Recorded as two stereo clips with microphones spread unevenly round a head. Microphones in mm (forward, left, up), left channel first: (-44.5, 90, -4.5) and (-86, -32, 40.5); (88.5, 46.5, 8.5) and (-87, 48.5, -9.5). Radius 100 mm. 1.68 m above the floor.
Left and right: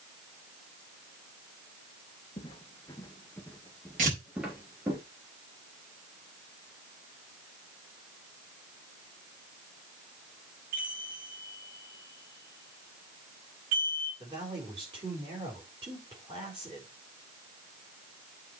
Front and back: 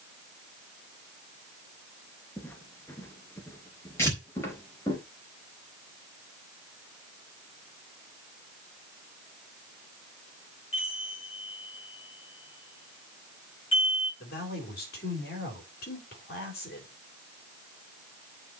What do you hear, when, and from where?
2.4 s footsteps: 25° left, 1.7 m; by 5.0 s 65° right, 2 m
4.0 s tearing paper: 75° right, 4 m
10.7 s a chime: 65° right, 5.5 m
14.2 s a man speaking: 45° right, 4 m